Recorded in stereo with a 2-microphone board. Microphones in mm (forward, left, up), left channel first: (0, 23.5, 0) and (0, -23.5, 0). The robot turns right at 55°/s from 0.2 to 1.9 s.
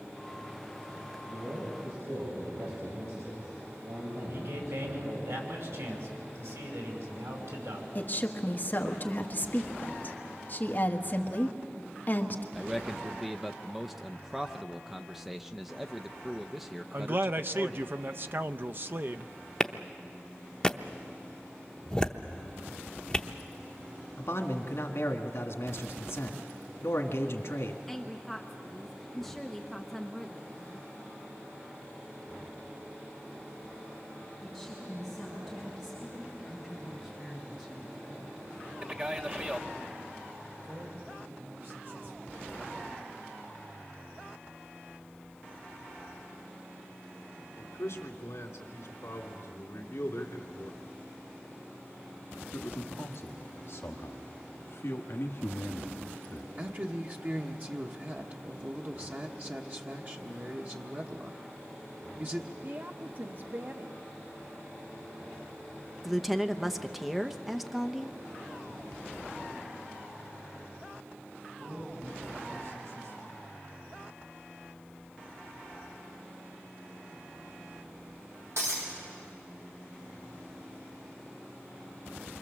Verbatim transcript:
He gave Daniel that much chance to see that he was about to die. It shook me so to have to speak of that, she added simply, and... I reckon it would be about the most unprofitable conversation as ever the crew of this here... I'm glad I saved you from that scoundrel Slade. A bondman could not marry without his master's consent, nor engage in trade. Angry thoughts, these, and surely thoughts unworthy. It shook me so to have to speak. Get the guy in the field. A cursory glance at each problem will reveal their difficulty. It was impossible, somehow, to feel any humanity. After the experience you have had, with a little sad satisfaction there is in wedlock, is it... The Appletons, Barry. The Lieutenant of Musketeers? Asked Gandhi.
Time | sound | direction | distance
1.3 | a man speaking | 140° right | 5 m
4.3 | a man speaking | 80° right | 5.5 m
8.0 | a woman speaking | 40° left (ahead or behind) | 1.5 m
12.5 | a man speaking | 5° right (ahead or behind) | 0.6 m
16.9 | a man speaking | 45° right (ahead or behind) | 0.6 m
19.6 | a clap | 20° left (ahead or behind) | 0.7 m
24.2 | a man speaking | 65° left (ahead or behind) | 1.9 m
27.9 | a woman speaking | 5° left (ahead or behind) | 1.1 m
34.4 | a woman speaking | centre (ahead or behind) | 6 m
36.5 | a man speaking | 5° right (ahead or behind) | 4.5 m
38.8 | a man speaking | 25° right (ahead or behind) | 1.0 m
40.6 | a man speaking | 45° right (ahead or behind) | 4.5 m
47.6 | a man speaking | 75° left (ahead or behind) | 3 m
52.5 | a man speaking | 60° left (ahead or behind) | 1.4 m
56.6 | a man speaking | 40° right (ahead or behind) | 1.3 m
62.6 | a woman speaking | 40° right (ahead or behind) | 0.9 m
66.0 | a woman speaking | 5° right (ahead or behind) | 0.9 m
71.6 | a man speaking | 75° right (ahead or behind) | 8.5 m
78.6 | breaking glass | 65° right (ahead or behind) | 6 m